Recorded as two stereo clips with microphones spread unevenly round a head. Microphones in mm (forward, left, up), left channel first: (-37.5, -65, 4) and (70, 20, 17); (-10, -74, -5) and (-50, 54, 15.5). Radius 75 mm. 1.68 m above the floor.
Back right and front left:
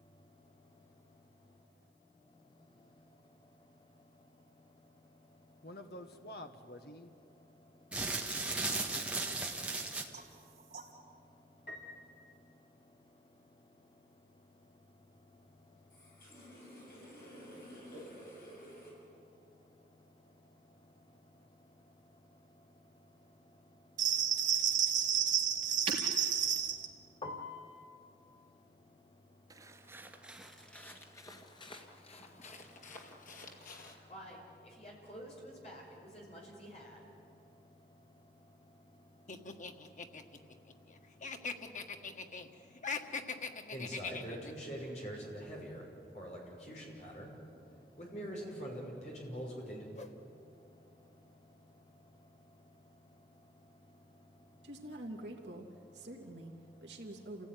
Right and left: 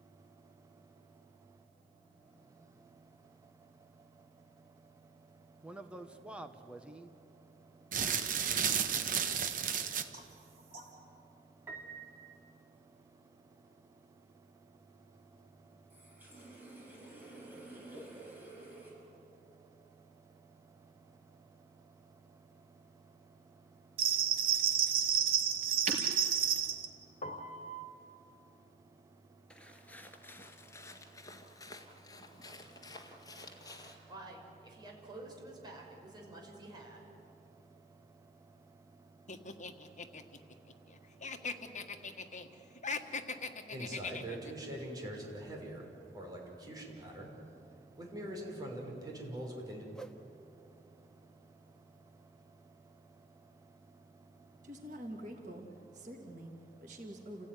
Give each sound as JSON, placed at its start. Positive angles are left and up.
{"t": 5.6, "sound": "a man speaking", "azimuth_deg": -175, "distance_m": 1.1}
{"t": 7.9, "sound": "crumpling", "azimuth_deg": 120, "distance_m": 1.5}
{"t": 10.1, "sound": "knocking", "azimuth_deg": 75, "distance_m": 4.0}
{"t": 11.7, "sound": "a piano", "azimuth_deg": 180, "distance_m": 2.5}
{"t": 15.9, "sound": "a running tap", "azimuth_deg": -175, "distance_m": 8.0}
{"t": 17.9, "sound": "a whoosh", "azimuth_deg": -175, "distance_m": 7.5}
{"t": 24.0, "sound": "a bell", "azimuth_deg": 80, "distance_m": 1.5}
{"t": 25.9, "sound": "breaking glass", "azimuth_deg": 85, "distance_m": 3.0}
{"t": 27.2, "sound": "a piano", "azimuth_deg": -100, "distance_m": 2.0}
{"t": 29.5, "sound": "footsteps", "azimuth_deg": 20, "distance_m": 1.8}
{"t": 34.1, "sound": "a man speaking", "azimuth_deg": 165, "distance_m": 5.5}
{"t": 39.3, "sound": "laughter", "azimuth_deg": -105, "distance_m": 1.7}
{"t": 43.7, "sound": "a man speaking", "azimuth_deg": 170, "distance_m": 6.0}
{"t": 50.0, "sound": "a whoosh", "azimuth_deg": -165, "distance_m": 1.3}
{"t": 54.6, "sound": "a woman speaking", "azimuth_deg": 60, "distance_m": 3.0}